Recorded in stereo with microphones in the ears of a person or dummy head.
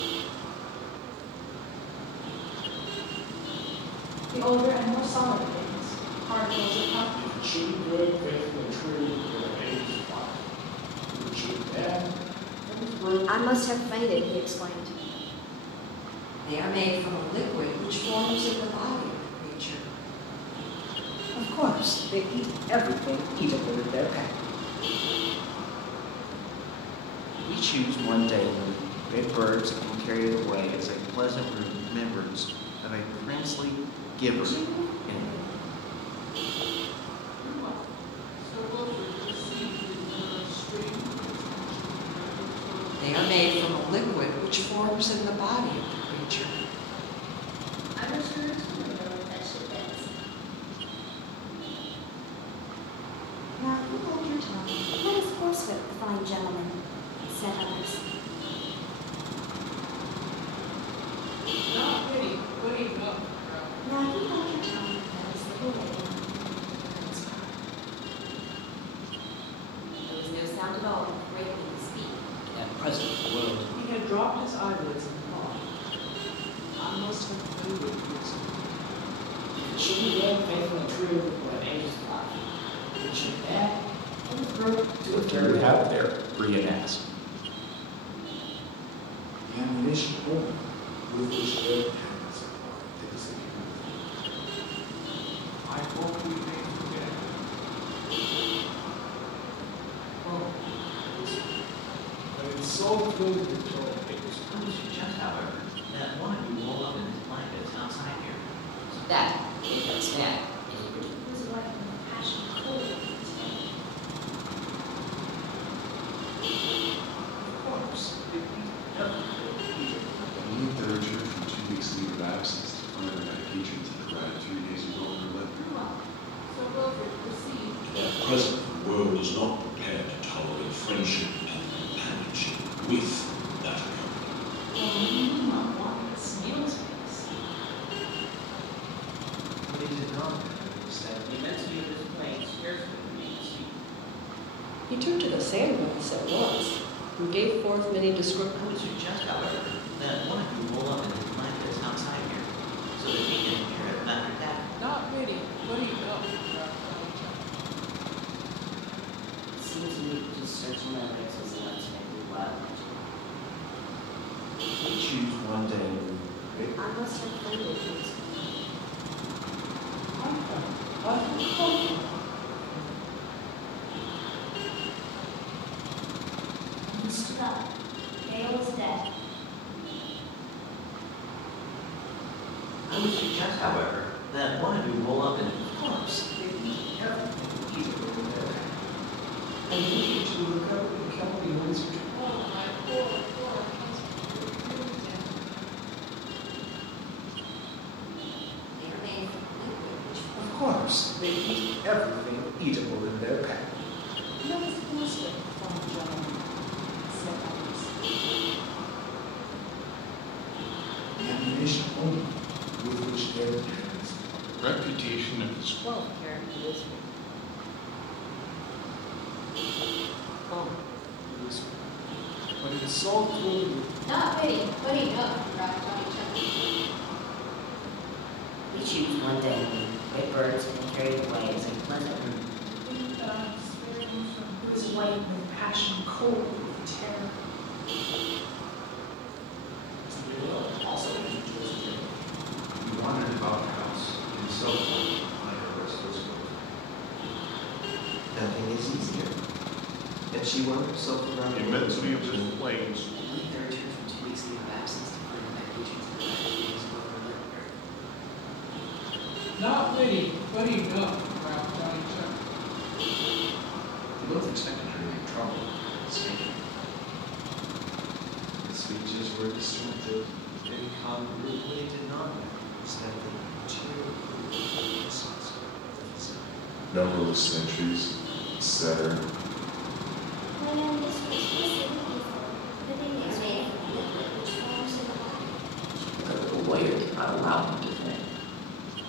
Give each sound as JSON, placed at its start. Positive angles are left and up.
{"t": 4.3, "sound": "a woman speaking", "side_deg": -20, "distance_m": 1.5}
{"t": 7.2, "sound": "a man speaking", "side_deg": -25, "distance_m": 1.1}
{"t": 13.3, "sound": "a woman speaking", "side_deg": 10, "distance_m": 0.5}
{"t": 16.4, "sound": "a woman speaking", "side_deg": 30, "distance_m": 1.9}
{"t": 21.4, "sound": "a man speaking", "side_deg": 10, "distance_m": 0.8}
{"t": 27.4, "sound": "a man speaking", "side_deg": 60, "distance_m": 0.6}
{"t": 34.3, "sound": "a woman speaking", "side_deg": -20, "distance_m": 0.7}
{"t": 37.4, "sound": "a woman speaking", "side_deg": 35, "distance_m": 1.3}
{"t": 43.0, "sound": "a woman speaking", "side_deg": 60, "distance_m": 0.7}
{"t": 48.0, "sound": "a woman speaking", "side_deg": 5, "distance_m": 1.7}
{"t": 53.6, "sound": "a woman speaking", "side_deg": 35, "distance_m": 0.9}
{"t": 55.0, "sound": "a woman speaking", "side_deg": 55, "distance_m": 0.8}
{"t": 61.7, "sound": "a woman speaking", "side_deg": -65, "distance_m": 1.5}
{"t": 63.8, "sound": "a woman speaking", "side_deg": -25, "distance_m": 1.6}
{"t": 70.1, "sound": "a woman speaking", "side_deg": 60, "distance_m": 1.0}
{"t": 72.5, "sound": "a man speaking", "side_deg": 30, "distance_m": 0.6}
{"t": 73.8, "sound": "a woman speaking", "side_deg": 45, "distance_m": 0.6}
{"t": 76.8, "sound": "a woman speaking", "side_deg": 25, "distance_m": 0.8}
{"t": 79.5, "sound": "a man speaking", "side_deg": -35, "distance_m": 1.7}
{"t": 85.1, "sound": "a man speaking", "side_deg": -70, "distance_m": 0.5}
{"t": 89.5, "sound": "a man speaking", "side_deg": -70, "distance_m": 1.2}
{"t": 95.6, "sound": "a man speaking", "side_deg": 70, "distance_m": 1.1}
{"t": 100.2, "sound": "a man speaking", "side_deg": 60, "distance_m": 1.3}
{"t": 104.5, "sound": "a man speaking", "side_deg": 35, "distance_m": 0.9}
{"t": 109.1, "sound": "a man speaking", "side_deg": -70, "distance_m": 0.7}
{"t": 111.2, "sound": "a woman speaking", "side_deg": -25, "distance_m": 1.5}
{"t": 117.4, "sound": "a man speaking", "side_deg": 70, "distance_m": 1.0}
{"t": 120.3, "sound": "a man speaking", "side_deg": 25, "distance_m": 0.7}
{"t": 125.5, "sound": "a woman speaking", "side_deg": 45, "distance_m": 0.7}
{"t": 127.8, "sound": "a man speaking", "side_deg": 40, "distance_m": 1.9}
{"t": 134.8, "sound": "a woman speaking", "side_deg": 30, "distance_m": 0.9}
{"t": 139.7, "sound": "a man speaking", "side_deg": 5, "distance_m": 2.0}
{"t": 141.2, "sound": "a man speaking", "side_deg": -35, "distance_m": 1.1}
{"t": 144.9, "sound": "a woman speaking", "side_deg": -40, "distance_m": 0.6}
{"t": 148.6, "sound": "a man speaking", "side_deg": -60, "distance_m": 0.8}
{"t": 154.8, "sound": "a woman speaking", "side_deg": -20, "distance_m": 0.5}
{"t": 159.5, "sound": "a man speaking", "side_deg": -5, "distance_m": 1.7}
{"t": 164.8, "sound": "a man speaking", "side_deg": -25, "distance_m": 0.6}
{"t": 166.8, "sound": "a woman speaking", "side_deg": -15, "distance_m": 0.7}
{"t": 170.2, "sound": "a woman speaking", "side_deg": 0, "distance_m": 1.7}
{"t": 176.9, "sound": "a woman speaking", "side_deg": -55, "distance_m": 1.1}
{"t": 182.9, "sound": "a man speaking", "side_deg": 20, "distance_m": 2.0}
{"t": 185.6, "sound": "a man speaking", "side_deg": 65, "distance_m": 1.7}
{"t": 189.7, "sound": "a woman speaking", "side_deg": -55, "distance_m": 1.0}
{"t": 192.1, "sound": "a woman speaking", "side_deg": -45, "distance_m": 0.8}
{"t": 198.8, "sound": "a woman speaking", "side_deg": 25, "distance_m": 1.6}
{"t": 200.4, "sound": "a man speaking", "side_deg": -20, "distance_m": 0.8}
{"t": 204.4, "sound": "a woman speaking", "side_deg": 10, "distance_m": 0.6}
{"t": 211.2, "sound": "a man speaking", "side_deg": 50, "distance_m": 2.0}
{"t": 214.5, "sound": "a man speaking", "side_deg": 35, "distance_m": 0.7}
{"t": 215.8, "sound": "a man speaking", "side_deg": 10, "distance_m": 0.5}
{"t": 220.5, "sound": "a man speaking", "side_deg": 20, "distance_m": 0.7}
{"t": 224.0, "sound": "a woman speaking", "side_deg": 25, "distance_m": 1.6}
{"t": 228.7, "sound": "a man speaking", "side_deg": -50, "distance_m": 0.6}
{"t": 232.6, "sound": "a woman speaking", "side_deg": -30, "distance_m": 1.8}
{"t": 234.6, "sound": "a woman speaking", "side_deg": -50, "distance_m": 1.0}
{"t": 240.0, "sound": "a man speaking", "side_deg": -60, "distance_m": 1.2}
{"t": 242.8, "sound": "a man speaking", "side_deg": -35, "distance_m": 1.4}
{"t": 248.3, "sound": "a man speaking", "side_deg": 0, "distance_m": 0.9}
{"t": 251.5, "sound": "a man speaking", "side_deg": 15, "distance_m": 0.7}
{"t": 253.2, "sound": "a man speaking", "side_deg": -30, "distance_m": 1.4}
{"t": 259.6, "sound": "a woman speaking", "side_deg": 30, "distance_m": 1.0}
{"t": 264.2, "sound": "a man speaking", "side_deg": -75, "distance_m": 1.3}
{"t": 268.7, "sound": "a man speaking", "side_deg": -25, "distance_m": 1.3}
{"t": 271.6, "sound": "a man speaking", "side_deg": -75, "distance_m": 0.8}
{"t": 276.9, "sound": "a man speaking", "side_deg": 10, "distance_m": 1.6}
{"t": 280.6, "sound": "a woman speaking", "side_deg": 70, "distance_m": 1.2}
{"t": 283.1, "sound": "a woman speaking", "side_deg": -65, "distance_m": 0.8}
{"t": 286.2, "sound": "a woman speaking", "side_deg": -85, "distance_m": 0.9}